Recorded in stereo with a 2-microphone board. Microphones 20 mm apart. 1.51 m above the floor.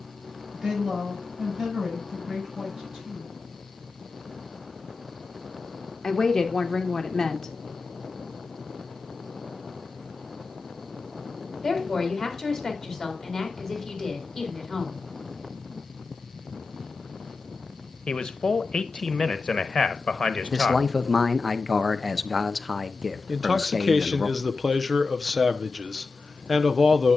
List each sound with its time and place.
0.5 s a woman speaking: 40° right (ahead or behind), 6.5 m
6.0 s a woman speaking: 25° left (ahead or behind), 1.9 m
11.6 s a woman speaking: 15° left (ahead or behind), 4 m
18.1 s a man speaking: 45° left (ahead or behind), 1.0 m
20.5 s a man speaking: 15° right (ahead or behind), 0.8 m
23.3 s a man speaking: 35° right (ahead or behind), 1.0 m